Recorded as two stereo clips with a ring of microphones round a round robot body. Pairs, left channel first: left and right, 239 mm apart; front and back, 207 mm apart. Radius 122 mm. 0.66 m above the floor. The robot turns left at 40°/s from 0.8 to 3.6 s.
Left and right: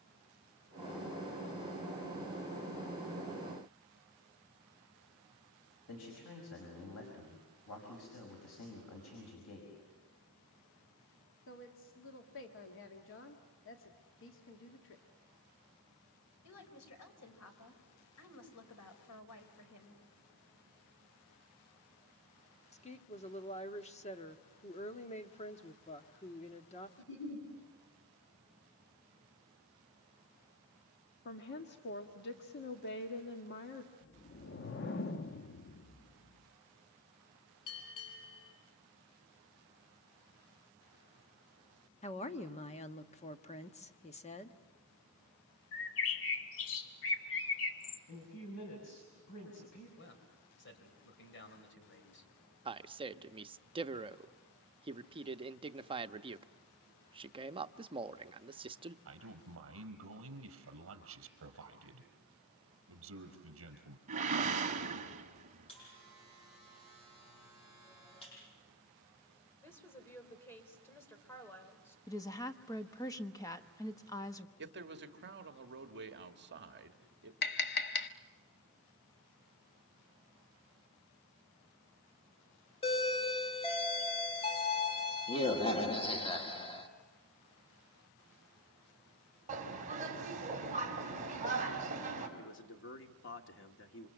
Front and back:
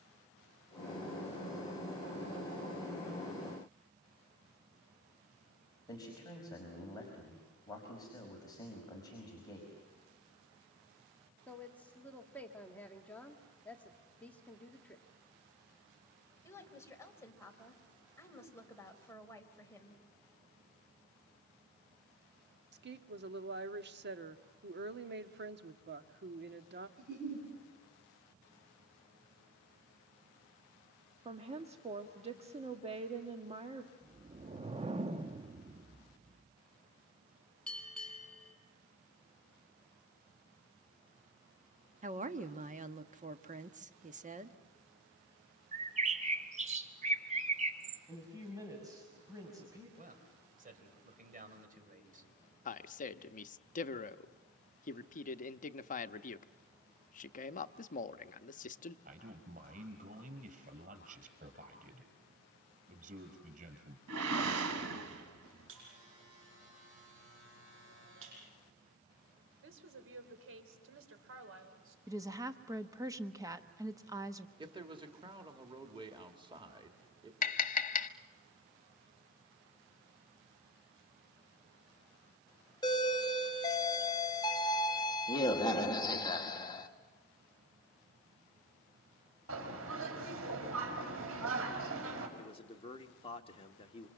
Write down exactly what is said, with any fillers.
Then she turned suddenly and left me, walking still with the same unchanging gait. So it's little faith I'm having, John. That's it. Peace can do the trick. You like Mister Elton, Papa. I must look about for a wife for him. Skeet was a little Irish setter who early made friends with Buck, who in a dock... From henceforth, Dixon obeyed and admired. "How are you, my unlooked-for prince?" he said. In a few minutes, the prince appeared. "Well," said he, looking down on the two ladies. "I said Miss Devereux," he repeated in dignified rebuke. "She came up this morning and assisted—" "I don't mind going if a lunch is provided," observed the gentleman. This was a view of the case to Mister Carlyle's. "It is a half-bred Persian cat, and its eyes are—" If there was a crowd on the roadway outside, it... You It was a diverting thought to him that he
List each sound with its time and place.
5.9 s a man speaking: 70° left, 5 m
11.5 s a woman speaking: 80° left, 1.7 m
16.4 s a woman speaking: 75° left, 4 m
22.7 s a woman speaking: 150° left, 1.2 m
27.0 s a giggle: 135° left, 9 m
31.2 s a woman speaking: 125° left, 1.2 m
34.0 s a whoosh: 125° left, 0.9 m
37.7 s a bell: 85° left, 3.5 m
42.0 s a woman speaking: 145° left, 1.2 m
45.7 s a bird: 125° left, 1.7 m
48.1 s a woman speaking: 105° left, 5.5 m
50.0 s a man speaking: 130° left, 3.5 m
52.6 s a man speaking: 30° right, 0.7 m
59.0 s a man speaking: 125° right, 4 m
64.1 s a whoosh: 150° right, 1.7 m
65.7 s a buzzer: 160° left, 8.5 m
69.6 s a woman speaking: 170° left, 3 m
72.1 s a woman speaking: 140° left, 1.1 m
74.6 s a man speaking: 115° right, 1.5 m
77.4 s tapping: 45° left, 0.9 m
82.8 s a doorbell: 50° left, 1.6 m
89.5 s a bird: 150° right, 3.5 m
92.4 s a man speaking: 60° left, 1.6 m